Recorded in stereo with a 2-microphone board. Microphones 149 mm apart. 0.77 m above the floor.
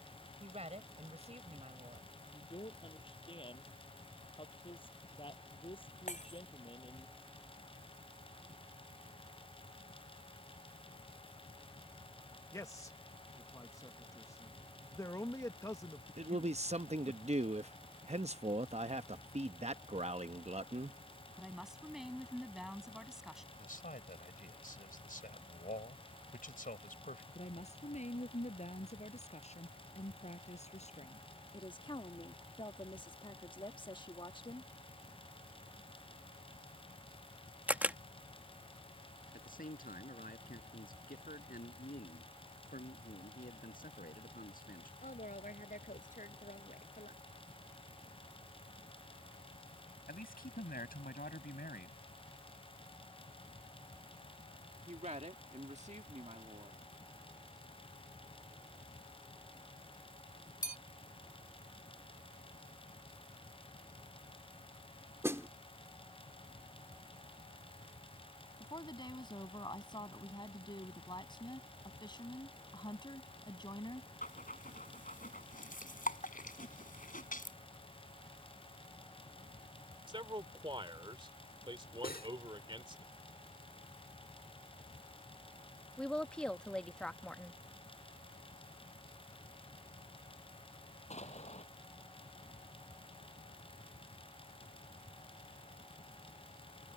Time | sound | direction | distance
0.4 | a woman speaking | 45° right (ahead or behind) | ?
2.3 | a man speaking | 35° left (ahead or behind) | ?
6.1 | breaking glass | 55° left (ahead or behind) | ?
12.5 | a man speaking | 20° left (ahead or behind) | ?
16.2 | a man speaking | 45° right (ahead or behind) | ?
21.4 | a woman speaking | 5° right (ahead or behind) | ?
23.5 | a man speaking | 65° left (ahead or behind) | ?
27.4 | a woman speaking | 50° left (ahead or behind) | ?
31.5 | a woman speaking | 30° left (ahead or behind) | ?
37.7 | a camera shutter | 10° right (ahead or behind) | ?
39.3 | a man speaking | 70° left (ahead or behind) | ?
45.0 | a woman speaking | 60° left (ahead or behind) | ?
50.1 | a man speaking | 80° left | ?
54.9 | a woman speaking | 50° right (ahead or behind) | ?
60.6 | a bell | 65° left (ahead or behind) | ?
65.2 | a snare drum | 15° right (ahead or behind) | ?
68.6 | a woman speaking | 30° left (ahead or behind) | ?
74.2 | breathing | 65° left (ahead or behind) | ?
80.1 | a man speaking | 35° right (ahead or behind) | ?
82.0 | cutlery clinking | 80° left | ?
86.0 | a woman speaking | 5° left (ahead or behind) | ?
91.1 | an explosion | 50° left (ahead or behind) | ?